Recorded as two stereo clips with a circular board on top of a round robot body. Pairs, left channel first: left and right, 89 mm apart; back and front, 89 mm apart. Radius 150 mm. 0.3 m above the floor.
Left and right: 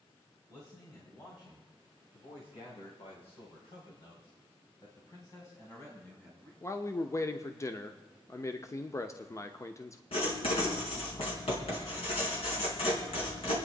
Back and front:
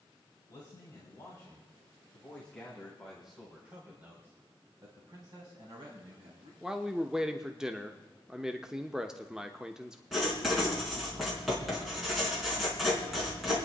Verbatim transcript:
Listening and watching, the boys gathered by the silver trumpet notes that the princess and her retinue had reached. While we were waiting for dinner, I made a clean breast of my acquaintance.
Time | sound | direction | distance
0.5 | a man speaking | 135° left | 4 m
6.6 | a man speaking | 80° left | 0.9 m
10.1 | writing | 90° left | 4 m